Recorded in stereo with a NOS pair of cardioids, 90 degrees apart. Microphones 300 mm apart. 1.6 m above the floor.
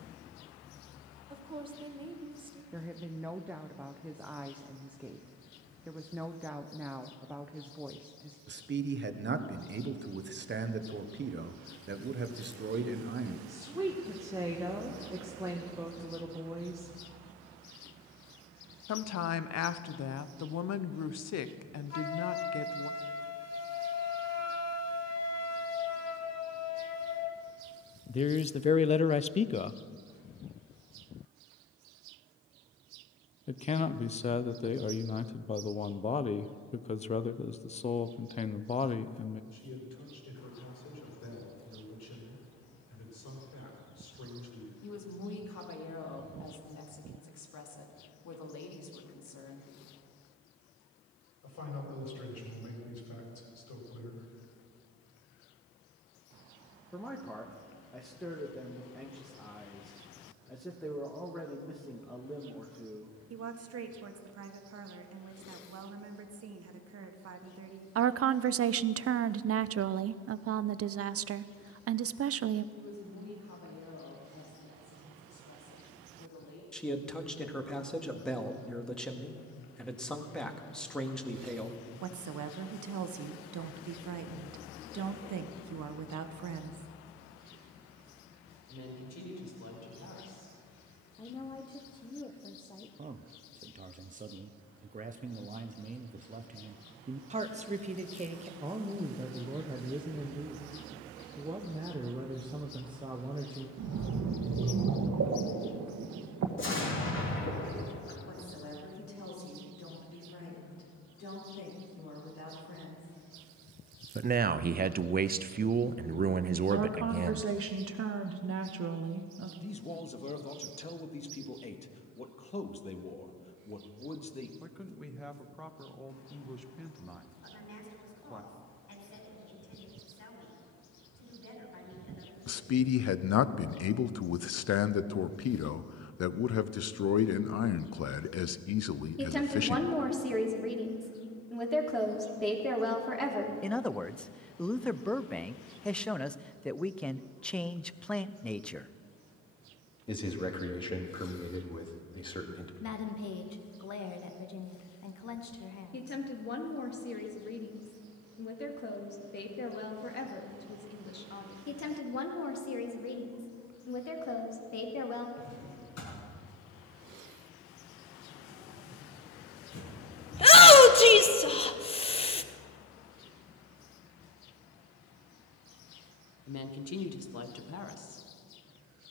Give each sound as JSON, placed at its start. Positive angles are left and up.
{"t": 1.3, "sound": "a woman speaking", "azimuth_deg": -15, "distance_m": 1.8}
{"t": 2.7, "sound": "a woman speaking", "azimuth_deg": -5, "distance_m": 0.9}
{"t": 8.5, "sound": "a man speaking", "azimuth_deg": -35, "distance_m": 1.2}
{"t": 13.5, "sound": "a woman speaking", "azimuth_deg": -10, "distance_m": 1.5}
{"t": 18.9, "sound": "a woman speaking", "azimuth_deg": 60, "distance_m": 0.9}
{"t": 21.9, "sound": "a flute", "azimuth_deg": 60, "distance_m": 1.9}
{"t": 28.1, "sound": "a man speaking", "azimuth_deg": 25, "distance_m": 0.5}
{"t": 33.5, "sound": "a man speaking", "azimuth_deg": 20, "distance_m": 0.6}
{"t": 39.5, "sound": "a man speaking", "azimuth_deg": 65, "distance_m": 7.0}
{"t": 44.8, "sound": "a woman speaking", "azimuth_deg": 65, "distance_m": 3.0}
{"t": 51.4, "sound": "a man speaking", "azimuth_deg": 60, "distance_m": 6.5}
{"t": 56.9, "sound": "a man speaking", "azimuth_deg": 0, "distance_m": 1.5}
{"t": 63.3, "sound": "a woman speaking", "azimuth_deg": -55, "distance_m": 1.8}
{"t": 68.0, "sound": "a woman speaking", "azimuth_deg": -50, "distance_m": 0.6}
{"t": 72.8, "sound": "a woman speaking", "azimuth_deg": 60, "distance_m": 3.5}
{"t": 76.7, "sound": "a man speaking", "azimuth_deg": 5, "distance_m": 2.0}
{"t": 82.0, "sound": "a woman speaking", "azimuth_deg": -70, "distance_m": 1.4}
{"t": 88.7, "sound": "a woman speaking", "azimuth_deg": 60, "distance_m": 6.0}
{"t": 91.2, "sound": "a woman speaking", "azimuth_deg": 15, "distance_m": 1.2}
{"t": 93.0, "sound": "a man speaking", "azimuth_deg": -25, "distance_m": 0.8}
{"t": 97.3, "sound": "a woman speaking", "azimuth_deg": -25, "distance_m": 1.4}
{"t": 98.6, "sound": "a man speaking", "azimuth_deg": -15, "distance_m": 1.2}
{"t": 103.8, "sound": "a splash", "azimuth_deg": -60, "distance_m": 1.5}
{"t": 106.6, "sound": "an explosion", "azimuth_deg": 40, "distance_m": 4.0}
{"t": 108.3, "sound": "a woman speaking", "azimuth_deg": 70, "distance_m": 5.5}
{"t": 114.2, "sound": "a man speaking", "azimuth_deg": -30, "distance_m": 0.7}
{"t": 116.7, "sound": "a woman speaking", "azimuth_deg": -50, "distance_m": 1.0}
{"t": 119.6, "sound": "a man speaking", "azimuth_deg": 25, "distance_m": 1.7}
{"t": 124.6, "sound": "a man speaking", "azimuth_deg": 0, "distance_m": 1.6}
{"t": 127.4, "sound": "a woman speaking", "azimuth_deg": 55, "distance_m": 6.0}
{"t": 132.5, "sound": "a man speaking", "azimuth_deg": 55, "distance_m": 0.8}
{"t": 139.2, "sound": "a woman speaking", "azimuth_deg": 0, "distance_m": 3.5}
{"t": 143.6, "sound": "a man speaking", "azimuth_deg": 5, "distance_m": 0.6}
{"t": 150.1, "sound": "a man speaking", "azimuth_deg": 15, "distance_m": 2.0}
{"t": 152.8, "sound": "a woman speaking", "azimuth_deg": 70, "distance_m": 2.0}
{"t": 155.9, "sound": "a woman speaking", "azimuth_deg": 35, "distance_m": 2.5}
{"t": 161.7, "sound": "a woman speaking", "azimuth_deg": 60, "distance_m": 2.5}
{"t": 165.4, "sound": "a drawer", "azimuth_deg": 70, "distance_m": 6.0}
{"t": 170.3, "sound": "a shout", "azimuth_deg": 20, "distance_m": 1.3}
{"t": 176.5, "sound": "a woman speaking", "azimuth_deg": 55, "distance_m": 1.7}